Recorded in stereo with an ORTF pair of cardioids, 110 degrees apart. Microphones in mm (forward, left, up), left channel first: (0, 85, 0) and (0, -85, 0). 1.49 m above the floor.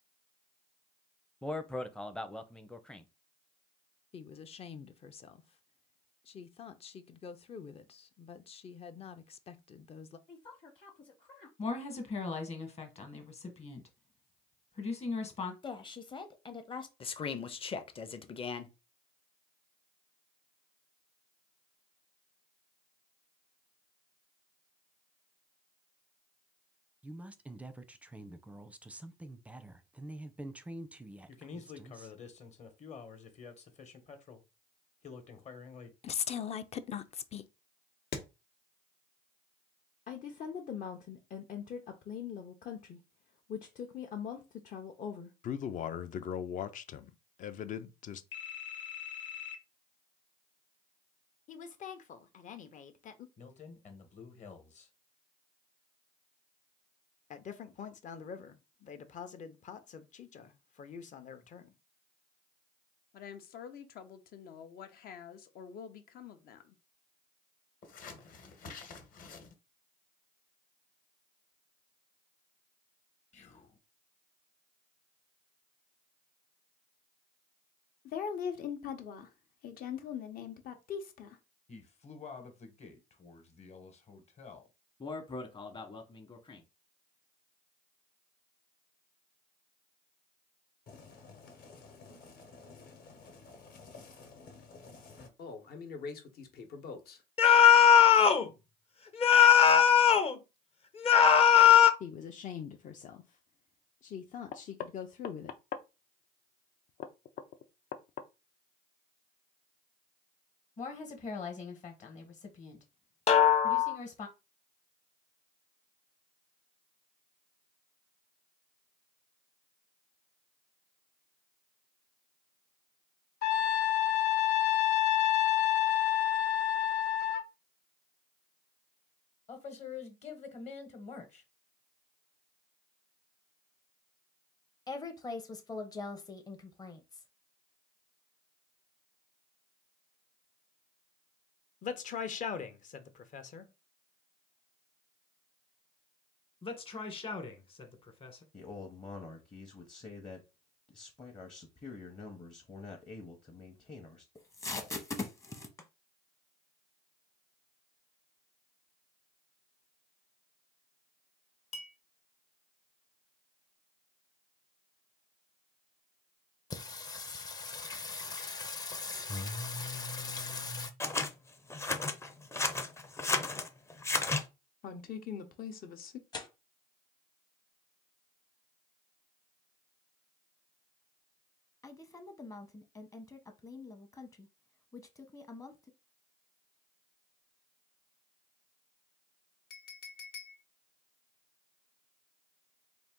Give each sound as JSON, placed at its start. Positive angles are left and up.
{"t": 1.4, "sound": "a man speaking", "azimuth_deg": 5, "distance_m": 0.6}
{"t": 4.1, "sound": "a woman speaking", "azimuth_deg": 35, "distance_m": 0.5}
{"t": 10.3, "sound": "a woman speaking", "azimuth_deg": 35, "distance_m": 1.0}
{"t": 11.6, "sound": "a woman speaking", "azimuth_deg": 40, "distance_m": 1.4}
{"t": 15.6, "sound": "a woman speaking", "azimuth_deg": 30, "distance_m": 0.9}
{"t": 17.0, "sound": "a man speaking", "azimuth_deg": 35, "distance_m": 0.7}
{"t": 27.0, "sound": "a woman speaking", "azimuth_deg": -10, "distance_m": 0.6}
{"t": 31.3, "sound": "a man speaking", "azimuth_deg": 45, "distance_m": 1.1}
{"t": 36.0, "sound": "a woman speaking", "azimuth_deg": 40, "distance_m": 0.5}
{"t": 38.1, "sound": "hammering", "azimuth_deg": 70, "distance_m": 1.0}
{"t": 40.1, "sound": "a woman speaking", "azimuth_deg": 50, "distance_m": 0.7}
{"t": 45.4, "sound": "a man speaking", "azimuth_deg": 55, "distance_m": 0.6}
{"t": 48.3, "sound": "a phone ringing", "azimuth_deg": 35, "distance_m": 1.1}
{"t": 51.5, "sound": "a woman speaking", "azimuth_deg": 50, "distance_m": 0.8}
{"t": 53.4, "sound": "a man speaking", "azimuth_deg": 45, "distance_m": 1.2}
{"t": 57.3, "sound": "a man speaking", "azimuth_deg": 50, "distance_m": 0.8}
{"t": 63.1, "sound": "a woman speaking", "azimuth_deg": 65, "distance_m": 0.8}
{"t": 67.8, "sound": "scissors", "azimuth_deg": 55, "distance_m": 1.3}
{"t": 73.3, "sound": "whispering", "azimuth_deg": 45, "distance_m": 1.3}
{"t": 78.0, "sound": "a woman speaking", "azimuth_deg": 60, "distance_m": 1.0}
{"t": 81.7, "sound": "a man speaking", "azimuth_deg": 40, "distance_m": 1.2}
{"t": 85.0, "sound": "a man speaking", "azimuth_deg": 30, "distance_m": 1.1}
{"t": 90.9, "sound": "boiling", "azimuth_deg": 60, "distance_m": 1.2}
{"t": 95.4, "sound": "a man speaking", "azimuth_deg": 70, "distance_m": 1.2}
{"t": 97.4, "sound": "a scream", "azimuth_deg": 40, "distance_m": 0.7}
{"t": 102.0, "sound": "a woman speaking", "azimuth_deg": 50, "distance_m": 0.6}
{"t": 104.5, "sound": "knocking", "azimuth_deg": 60, "distance_m": 0.6}
{"t": 110.8, "sound": "a woman speaking", "azimuth_deg": 45, "distance_m": 1.3}
{"t": 113.3, "sound": "a snare drum", "azimuth_deg": 40, "distance_m": 0.7}
{"t": 123.4, "sound": "a trumpet", "azimuth_deg": 70, "distance_m": 0.8}
{"t": 129.5, "sound": "a man speaking", "azimuth_deg": 40, "distance_m": 1.2}
{"t": 134.9, "sound": "a woman speaking", "azimuth_deg": 25, "distance_m": 0.7}
{"t": 141.8, "sound": "a man speaking", "azimuth_deg": 50, "distance_m": 0.8}
{"t": 146.6, "sound": "a man speaking", "azimuth_deg": 35, "distance_m": 1.2}
{"t": 148.5, "sound": "a man speaking", "azimuth_deg": 30, "distance_m": 0.9}
{"t": 154.3, "sound": "tape being pulled", "azimuth_deg": 20, "distance_m": 0.8}
{"t": 155.8, "sound": "chopping", "azimuth_deg": 20, "distance_m": 0.8}
{"t": 161.7, "sound": "a clink", "azimuth_deg": 50, "distance_m": 1.0}
{"t": 166.7, "sound": "singing", "azimuth_deg": 25, "distance_m": 0.6}
{"t": 171.0, "sound": "scissors", "azimuth_deg": 15, "distance_m": 0.5}
{"t": 174.8, "sound": "a woman speaking", "azimuth_deg": 60, "distance_m": 0.9}
{"t": 176.3, "sound": "tearing paper", "azimuth_deg": 25, "distance_m": 0.9}
{"t": 181.8, "sound": "a woman speaking", "azimuth_deg": 20, "distance_m": 0.8}
{"t": 189.7, "sound": "a clink", "azimuth_deg": 65, "distance_m": 1.2}